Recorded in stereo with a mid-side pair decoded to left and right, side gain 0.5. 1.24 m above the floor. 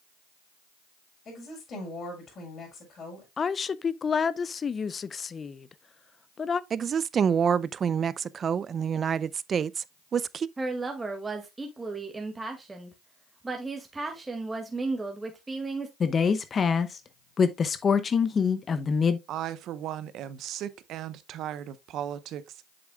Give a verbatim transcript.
Existing war between Mexico. I should be glad to see you succeed, but I... Existing war between Mexico and the United States was key. Her lover was equally impassioned, but his passion was mingled with feelings. The days passed with the scorching heat of the mid... I, for one, am sick and tired of politics.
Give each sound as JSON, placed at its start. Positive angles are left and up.
{"t": 1.2, "sound": "a woman speaking", "azimuth_deg": 45, "distance_m": 5.5}
{"t": 3.4, "sound": "a woman speaking", "azimuth_deg": 35, "distance_m": 0.6}
{"t": 6.7, "sound": "a woman speaking", "azimuth_deg": -45, "distance_m": 0.5}
{"t": 10.6, "sound": "a woman speaking", "azimuth_deg": -20, "distance_m": 2.0}
{"t": 16.0, "sound": "a woman speaking", "azimuth_deg": 40, "distance_m": 0.9}
{"t": 19.3, "sound": "a woman speaking", "azimuth_deg": -70, "distance_m": 0.9}